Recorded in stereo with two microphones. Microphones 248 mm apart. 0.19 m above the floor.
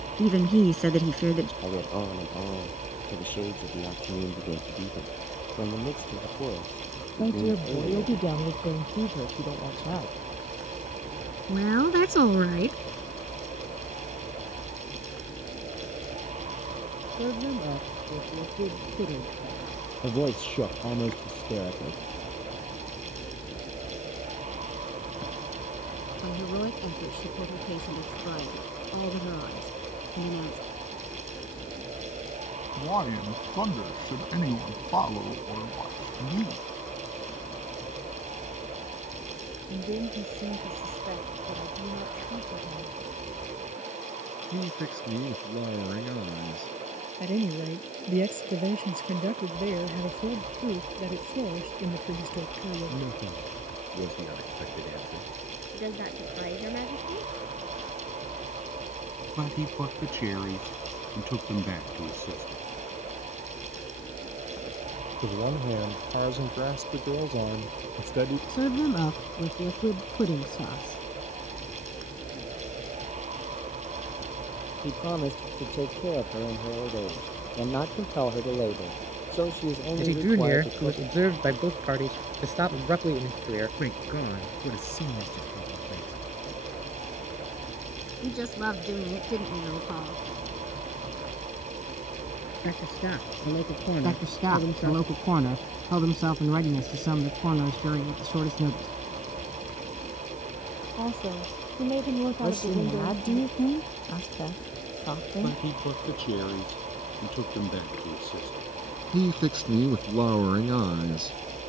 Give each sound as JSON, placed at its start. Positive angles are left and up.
{"t": 0.2, "sound": "a woman speaking", "side_deg": 0}
{"t": 1.6, "sound": "a man speaking", "side_deg": 10}
{"t": 7.2, "sound": "a woman speaking", "side_deg": 15}
{"t": 11.5, "sound": "a woman speaking", "side_deg": -50}
{"t": 17.1, "sound": "a woman speaking", "side_deg": -50}
{"t": 20.0, "sound": "a man speaking", "side_deg": 5}
{"t": 26.2, "sound": "a woman speaking", "side_deg": 75}
{"t": 32.8, "sound": "a man speaking", "side_deg": 20}
{"t": 39.7, "sound": "a woman speaking", "side_deg": -40}
{"t": 44.5, "sound": "a man speaking", "side_deg": -55}
{"t": 47.2, "sound": "a woman speaking", "side_deg": -35}
{"t": 52.9, "sound": "a man speaking", "side_deg": -70}
{"t": 55.7, "sound": "a woman speaking", "side_deg": -50}
{"t": 59.4, "sound": "a man speaking", "side_deg": -10}
{"t": 65.2, "sound": "a man speaking", "side_deg": -45}
{"t": 68.5, "sound": "a woman speaking", "side_deg": 20}
{"t": 74.8, "sound": "a man speaking", "side_deg": 10}
{"t": 80.0, "sound": "a man speaking", "side_deg": -15}
{"t": 83.8, "sound": "a man speaking", "side_deg": 50}
{"t": 88.2, "sound": "a woman speaking", "side_deg": -5}
{"t": 92.6, "sound": "a man speaking", "side_deg": 65}
{"t": 94.0, "sound": "a man speaking", "side_deg": -20}
{"t": 101.0, "sound": "a woman speaking", "side_deg": -20}
{"t": 102.4, "sound": "a woman speaking", "side_deg": 20}
{"t": 105.4, "sound": "a man speaking", "side_deg": 70}
{"t": 109.1, "sound": "a man speaking", "side_deg": -20}